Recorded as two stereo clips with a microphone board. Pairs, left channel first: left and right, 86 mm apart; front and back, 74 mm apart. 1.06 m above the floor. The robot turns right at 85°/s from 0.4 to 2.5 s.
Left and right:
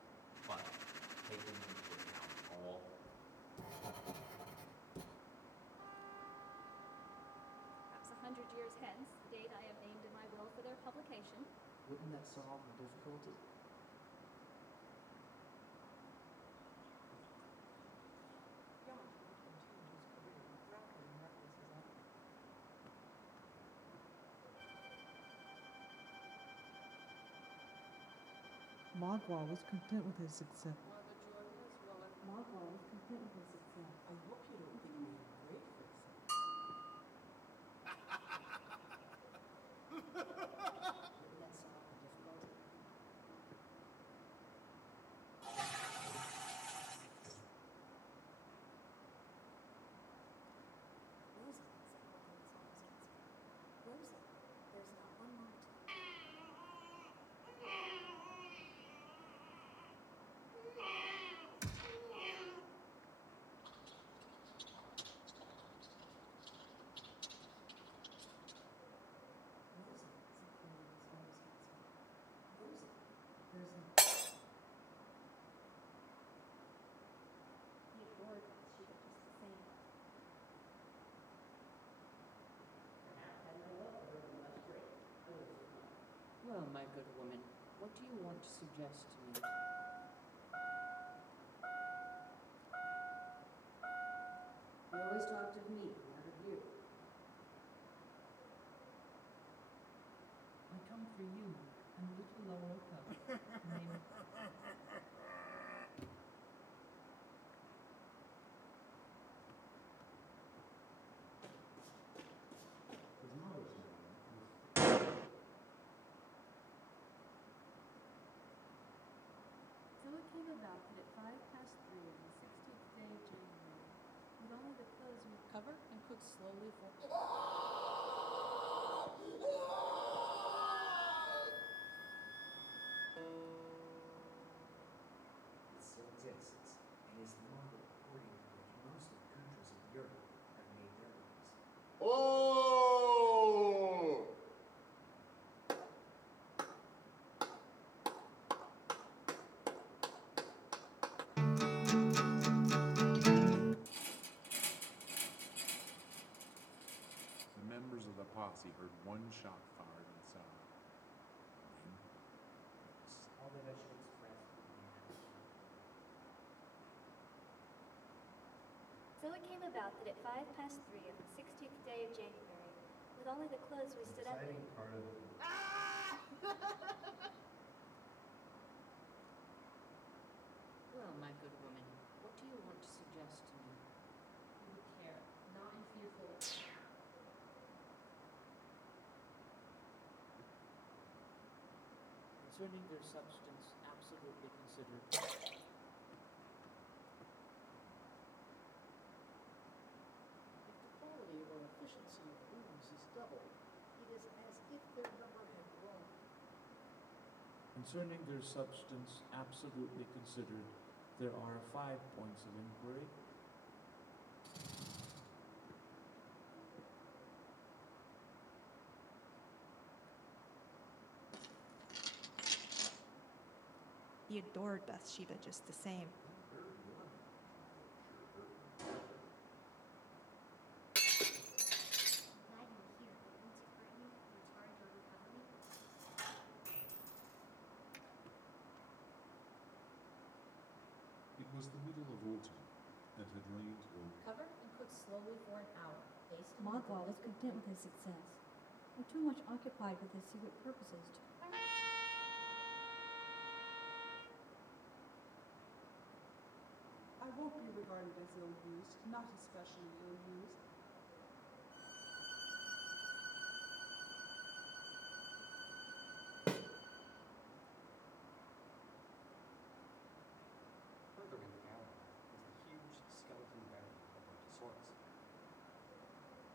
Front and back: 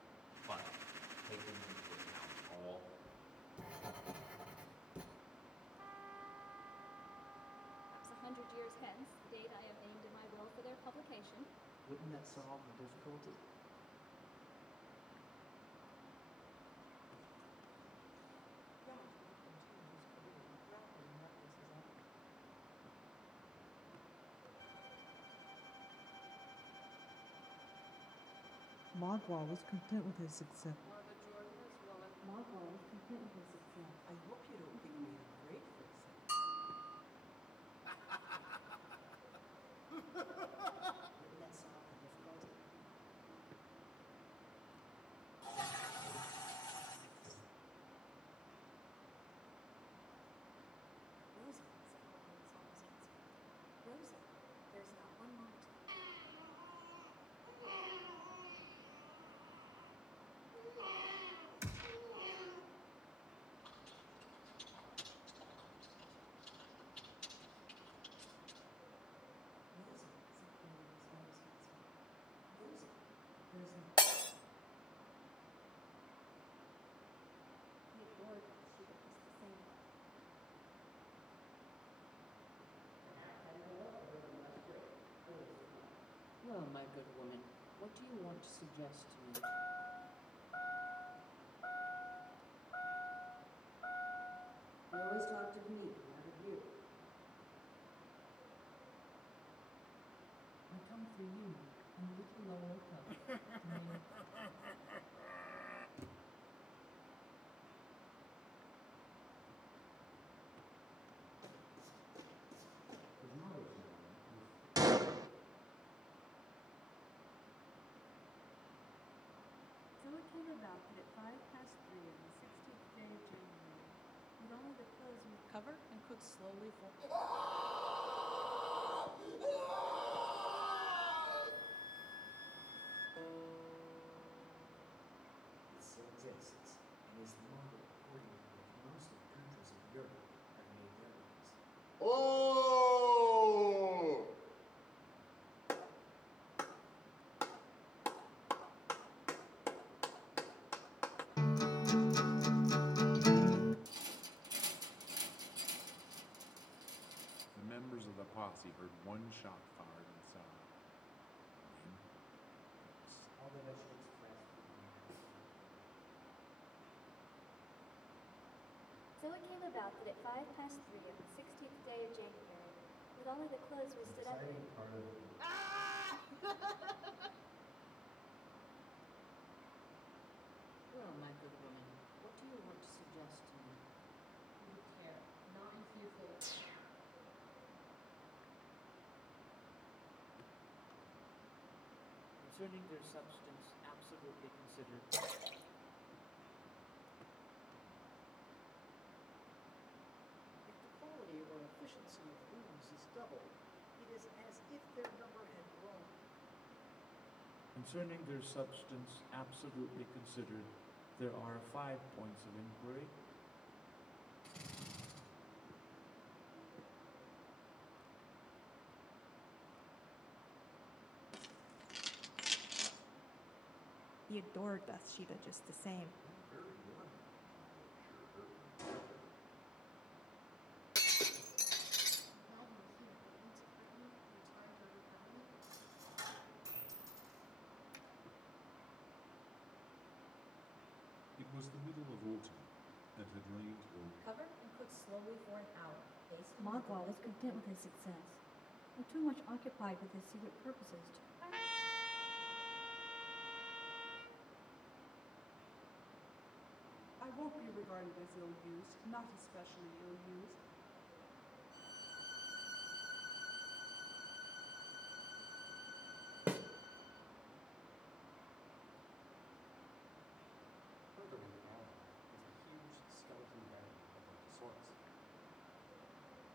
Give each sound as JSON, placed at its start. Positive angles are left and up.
{"t": 0.5, "sound": "a man speaking", "azimuth_deg": -100, "distance_m": 4.5}
{"t": 3.1, "sound": "writing", "azimuth_deg": 105, "distance_m": 3.0}
{"t": 5.8, "sound": "a trumpet", "azimuth_deg": -115, "distance_m": 0.8}
{"t": 7.9, "sound": "a woman speaking", "azimuth_deg": -25, "distance_m": 1.4}
{"t": 11.9, "sound": "a man speaking", "azimuth_deg": 75, "distance_m": 3.0}
{"t": 16.6, "sound": "chewing", "azimuth_deg": 150, "distance_m": 6.5}
{"t": 18.8, "sound": "a woman speaking", "azimuth_deg": -10, "distance_m": 3.0}
{"t": 24.6, "sound": "a violin", "azimuth_deg": -5, "distance_m": 2.5}
{"t": 28.9, "sound": "a woman speaking", "azimuth_deg": -45, "distance_m": 0.5}
{"t": 30.8, "sound": "a woman speaking", "azimuth_deg": 65, "distance_m": 3.5}
{"t": 32.2, "sound": "a woman speaking", "azimuth_deg": 145, "distance_m": 2.5}
{"t": 34.1, "sound": "a woman speaking", "azimuth_deg": 80, "distance_m": 4.5}
{"t": 36.3, "sound": "a bell", "azimuth_deg": 140, "distance_m": 0.8}
{"t": 37.9, "sound": "laughter", "azimuth_deg": -5, "distance_m": 2.5}
{"t": 41.2, "sound": "a man speaking", "azimuth_deg": 90, "distance_m": 7.5}
{"t": 45.4, "sound": "a toilet flushing", "azimuth_deg": 5, "distance_m": 2.0}
{"t": 51.3, "sound": "a woman speaking", "azimuth_deg": 100, "distance_m": 2.0}
{"t": 55.9, "sound": "a baby crying", "azimuth_deg": -175, "distance_m": 6.0}
{"t": 61.6, "sound": "a gunshot", "azimuth_deg": -135, "distance_m": 1.6}
{"t": 63.6, "sound": "chewing", "azimuth_deg": 75, "distance_m": 9.0}
{"t": 69.7, "sound": "a woman speaking", "azimuth_deg": 135, "distance_m": 8.5}
{"t": 74.0, "sound": "breaking glass", "azimuth_deg": -10, "distance_m": 1.4}
{"t": 77.9, "sound": "a woman speaking", "azimuth_deg": 150, "distance_m": 1.9}
{"t": 83.0, "sound": "a man speaking", "azimuth_deg": 145, "distance_m": 8.0}
{"t": 86.4, "sound": "a woman speaking", "azimuth_deg": -25, "distance_m": 1.7}
{"t": 89.3, "sound": "a chime", "azimuth_deg": 25, "distance_m": 2.5}
{"t": 94.9, "sound": "a woman speaking", "azimuth_deg": 135, "distance_m": 7.5}
{"t": 100.7, "sound": "a woman speaking", "azimuth_deg": -15, "distance_m": 3.5}
{"t": 103.1, "sound": "laughter", "azimuth_deg": 55, "distance_m": 0.9}
{"t": 106.0, "sound": "a thud", "azimuth_deg": 155, "distance_m": 0.6}
{"t": 111.4, "sound": "footsteps", "azimuth_deg": 150, "distance_m": 6.0}
{"t": 113.2, "sound": "a man speaking", "azimuth_deg": 115, "distance_m": 6.5}
{"t": 114.8, "sound": "a gunshot", "azimuth_deg": -150, "distance_m": 0.6}
{"t": 120.0, "sound": "a woman speaking", "azimuth_deg": -50, "distance_m": 1.7}
{"t": 125.5, "sound": "a woman speaking", "azimuth_deg": -100, "distance_m": 0.9}
{"t": 127.0, "sound": "a scream", "azimuth_deg": 95, "distance_m": 5.0}
{"t": 130.5, "sound": "a flute", "azimuth_deg": 125, "distance_m": 8.0}
{"t": 133.2, "sound": "a guitar", "azimuth_deg": -15, "distance_m": 1.7}
{"t": 135.7, "sound": "a man speaking", "azimuth_deg": 145, "distance_m": 7.0}
{"t": 142.0, "sound": "a shout", "azimuth_deg": 25, "distance_m": 2.0}
{"t": 145.7, "sound": "a clap", "azimuth_deg": -55, "distance_m": 0.9}
{"t": 151.4, "sound": "a guitar", "azimuth_deg": 0, "distance_m": 0.8}
{"t": 153.8, "sound": "a rattle", "azimuth_deg": 155, "distance_m": 0.9}
{"t": 157.6, "sound": "a man speaking", "azimuth_deg": -45, "distance_m": 0.8}
{"t": 163.4, "sound": "a man speaking", "azimuth_deg": 150, "distance_m": 3.5}
{"t": 165.1, "sound": "a snare drum", "azimuth_deg": 135, "distance_m": 5.5}
{"t": 169.2, "sound": "a woman speaking", "azimuth_deg": 0, "distance_m": 2.5}
{"t": 174.0, "sound": "a man speaking", "azimuth_deg": 180, "distance_m": 5.0}
{"t": 175.4, "sound": "laughter", "azimuth_deg": -140, "distance_m": 0.8}
{"t": 180.9, "sound": "a woman speaking", "azimuth_deg": -5, "distance_m": 2.5}
{"t": 184.6, "sound": "a woman speaking", "azimuth_deg": 140, "distance_m": 10.0}
{"t": 186.4, "sound": "a whoosh", "azimuth_deg": 175, "distance_m": 2.0}
{"t": 192.4, "sound": "a man speaking", "azimuth_deg": 60, "distance_m": 1.3}
{"t": 195.1, "sound": "a splash", "azimuth_deg": -170, "distance_m": 1.4}
{"t": 200.7, "sound": "a man speaking", "azimuth_deg": 90, "distance_m": 2.0}
{"t": 205.0, "sound": "chopping", "azimuth_deg": -145, "distance_m": 0.6}
{"t": 207.8, "sound": "a man speaking", "azimuth_deg": 60, "distance_m": 1.5}
{"t": 214.4, "sound": "a drill", "azimuth_deg": 75, "distance_m": 6.5}
{"t": 221.3, "sound": "a rattle", "azimuth_deg": 90, "distance_m": 0.9}
{"t": 224.3, "sound": "a woman speaking", "azimuth_deg": -5, "distance_m": 0.6}
{"t": 226.2, "sound": "a man speaking", "azimuth_deg": 105, "distance_m": 7.0}
{"t": 228.8, "sound": "a gunshot", "azimuth_deg": 45, "distance_m": 2.0}
{"t": 230.9, "sound": "breaking glass", "azimuth_deg": 20, "distance_m": 1.3}
{"t": 232.3, "sound": "a woman speaking", "azimuth_deg": 155, "distance_m": 7.0}
{"t": 235.6, "sound": "a dropped coin", "azimuth_deg": 145, "distance_m": 8.0}
{"t": 237.9, "sound": "a finger snap", "azimuth_deg": -150, "distance_m": 1.7}
{"t": 241.4, "sound": "a man speaking", "azimuth_deg": 125, "distance_m": 2.0}
{"t": 244.2, "sound": "a woman speaking", "azimuth_deg": 130, "distance_m": 4.0}
{"t": 246.6, "sound": "a woman speaking", "azimuth_deg": 65, "distance_m": 1.5}
{"t": 251.4, "sound": "a trumpet", "azimuth_deg": -105, "distance_m": 1.2}
{"t": 257.2, "sound": "a woman speaking", "azimuth_deg": 55, "distance_m": 5.0}
{"t": 261.7, "sound": "a violin", "azimuth_deg": 160, "distance_m": 9.0}
{"t": 266.5, "sound": "a snare drum", "azimuth_deg": 150, "distance_m": 0.8}
{"t": 271.2, "sound": "a man speaking", "azimuth_deg": 170, "distance_m": 3.0}